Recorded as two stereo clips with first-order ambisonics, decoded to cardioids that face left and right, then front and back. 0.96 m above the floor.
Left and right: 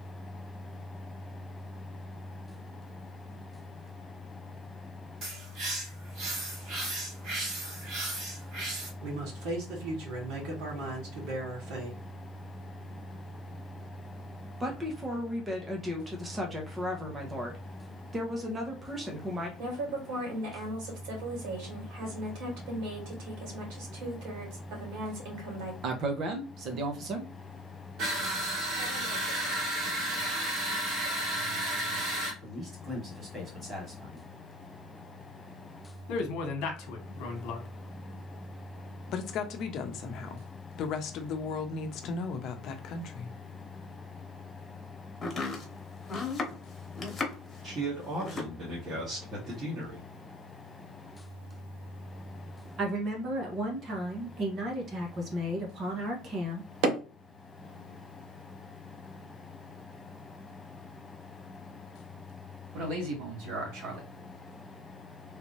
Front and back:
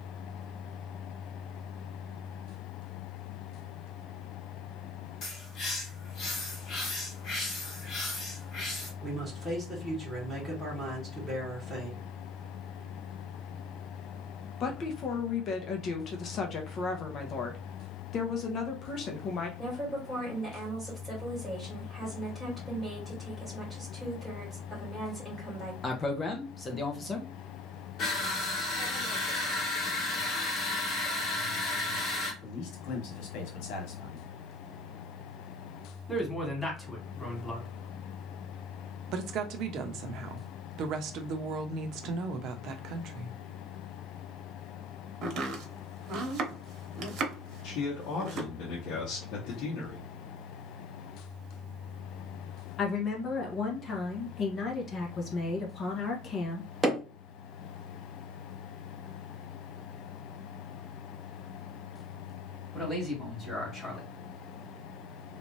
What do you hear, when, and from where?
5.2 s a bird: 55° right, 2 m
9.0 s a man speaking: 100° right, 1.9 m
14.6 s a woman speaking: 25° right, 0.8 m
19.6 s a woman speaking: 95° right, 2.5 m
25.8 s a man speaking: 65° right, 0.7 m
28.0 s crushing: 55° right, 1.7 m
32.4 s a man speaking: 20° right, 1.6 m
36.1 s a man speaking: 85° left, 1.2 m
39.1 s a woman speaking: 140° left, 0.6 m
45.2 s chopping: 160° left, 0.9 m
47.6 s a man speaking: 35° right, 1.3 m
52.8 s a woman speaking: 50° right, 1.0 m
56.8 s hammering: 105° right, 1.8 m
62.7 s a man speaking: 75° right, 2 m